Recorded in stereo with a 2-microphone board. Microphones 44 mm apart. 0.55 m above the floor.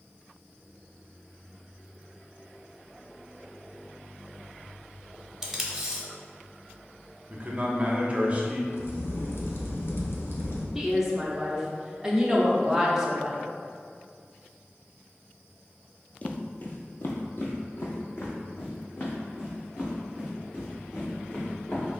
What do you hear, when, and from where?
5.4 s tape being pulled: 10° right (ahead or behind), 0.7 m
7.3 s a man speaking: 25° right (ahead or behind), 0.6 m
8.7 s a crack: 60° left (ahead or behind), 0.6 m
10.8 s a woman speaking: 10° right (ahead or behind), 0.6 m
16.2 s footsteps: 35° left (ahead or behind), 0.6 m; by 22.0 s 50° left (ahead or behind), 3.5 m